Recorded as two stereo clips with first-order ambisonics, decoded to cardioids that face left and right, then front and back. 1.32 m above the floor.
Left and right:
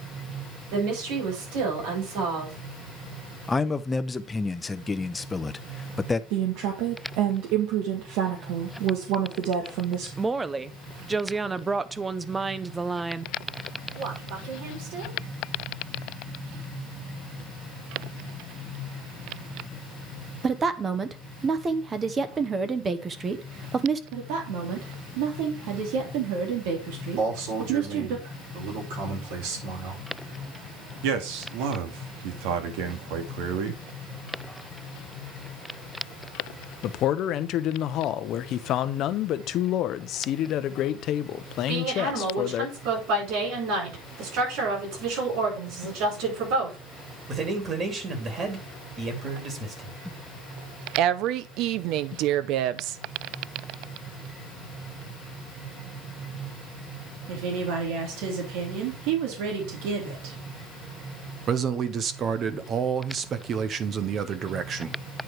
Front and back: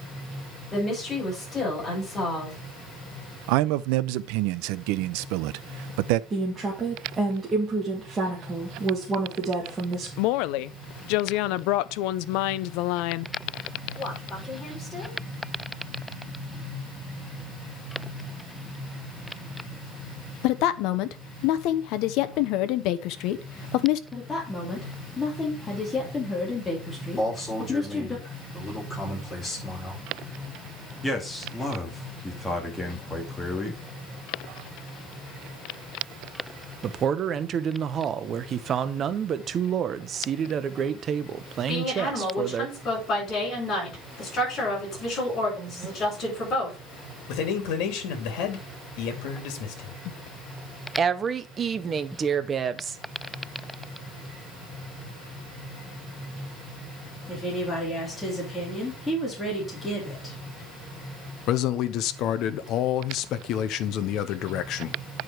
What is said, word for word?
The mystery was still unsolved. "I'm of Neb's opinion," said Gideon Spilett, "but that the intrepid and imprudent Fanico was one of the dead from this..." Morally, Josiana brought to one's mind the line, "What, Buckingham still?" But at that moment, nothing had as yet been heard in Baker Street of Mister At that moment, nothing had as yet been heard in Baker Street. Ball soldier Mister made a little commonplace smile. "Yes, love," he thought again quite clearly. The porter entered in the hall, where he found none but two lords seated at a great table, playing chess. Being an animal which their... hunts both by day and night, the structure of its visual organs is adjusted for both. With an inclination of the head, the Emperor dismissed him. "Every evening, dear Bibbs." If anybody asked his opinion, he was ready to give it. Presently discarded all his speculations in the other direction.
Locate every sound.
0.7 s a woman speaking: 80° right, 6 m
3.5 s a man speaking: 170° left, 0.6 m
6.3 s a woman speaking: 110° right, 1.8 m
10.2 s a woman speaking: 15° right, 0.5 m
13.9 s a woman speaking: 75° right, 6 m
20.4 s a woman speaking: 20° right, 0.9 m
24.1 s a woman speaking: 75° right, 2.5 m
27.2 s a man speaking: 75° right, 4.5 m
31.0 s a man speaking: 85° right, 2 m
36.8 s a man speaking: 125° left, 0.7 m
41.7 s a woman speaking: 65° right, 7 m
47.3 s a man speaking: 25° right, 2.5 m
51.0 s a woman speaking: 115° right, 0.7 m
57.3 s a woman speaking: 85° right, 3 m
61.5 s a man speaking: 35° right, 0.8 m